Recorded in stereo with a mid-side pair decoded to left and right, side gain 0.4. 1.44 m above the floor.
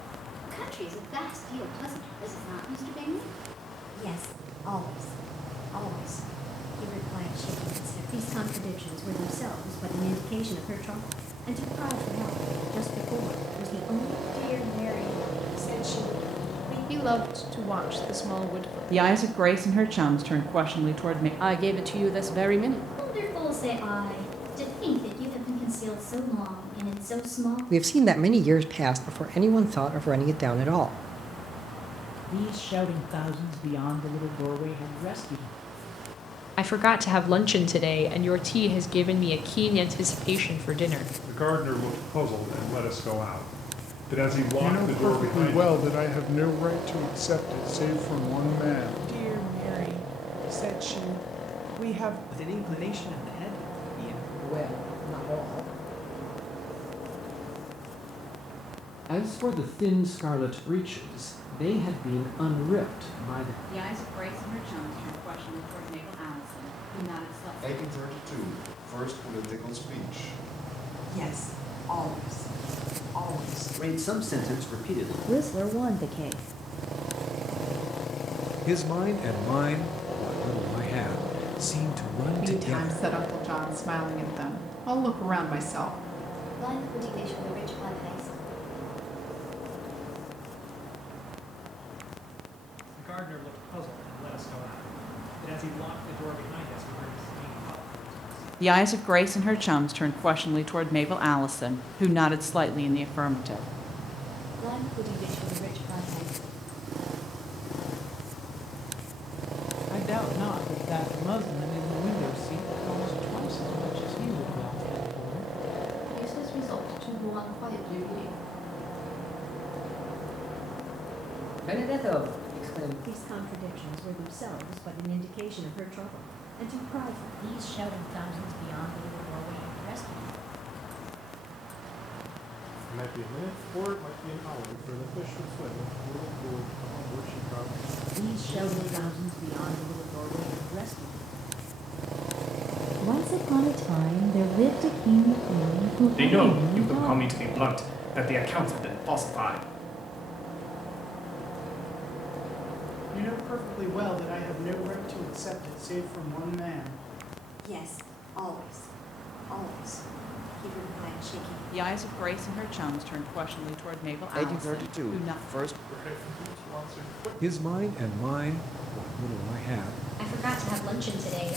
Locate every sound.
0.5 s a woman speaking: 25° left, 4.5 m
3.9 s a woman speaking: 55° left, 4 m
8.1 s a woman speaking: 10° right, 1.3 m
14.3 s a woman speaking: 25° left, 4.5 m
16.9 s a woman speaking: straight ahead, 1.4 m
18.9 s a woman speaking: 55° right, 0.5 m
21.4 s a woman speaking: 30° right, 0.8 m
22.9 s a woman speaking: 35° left, 4 m
27.7 s a man speaking: 40° right, 0.6 m
32.3 s a man speaking: 65° left, 0.8 m
36.6 s a woman speaking: 65° left, 0.6 m
41.3 s a man speaking: 60° left, 1.0 m
44.6 s a man speaking: 65° left, 0.8 m
49.1 s a woman speaking: 60° right, 1.0 m
52.3 s a man speaking: 50° left, 1.5 m
54.3 s a woman speaking: 25° left, 1.3 m
59.1 s a man speaking: 35° left, 1.0 m
63.7 s a woman speaking: 5° right, 2 m
67.6 s a man speaking: 15° left, 4 m
71.1 s a woman speaking: 25° left, 5.5 m
73.8 s a man speaking: 40° left, 2.5 m
75.3 s a woman speaking: 10° right, 0.7 m
78.7 s a man speaking: 60° left, 0.7 m
82.4 s a woman speaking: 20° right, 1.7 m
86.6 s a woman speaking: straight ahead, 3 m
93.0 s a man speaking: 55° left, 4 m
98.6 s a woman speaking: 20° left, 0.6 m
104.6 s a woman speaking: 65° right, 1.0 m
109.9 s a woman speaking: 45° left, 0.9 m
116.2 s a woman speaking: 65° left, 1.9 m
121.6 s a man speaking: 15° left, 2.5 m
123.1 s a woman speaking: 65° right, 0.9 m
127.4 s a man speaking: 35° right, 2.0 m
132.9 s a man speaking: 15° left, 1.2 m
138.1 s a man speaking: 35° right, 1.2 m
143.0 s a woman speaking: 55° right, 0.6 m
146.2 s a man speaking: 10° left, 2.5 m
153.1 s a man speaking: 10° left, 4.5 m
157.6 s a woman speaking: 40° left, 4 m
161.7 s a woman speaking: 60° left, 0.8 m
164.3 s a man speaking: 5° right, 0.7 m
165.9 s a man speaking: 20° right, 1.9 m
167.4 s a man speaking: 10° right, 0.5 m
170.2 s a woman speaking: 25° right, 2 m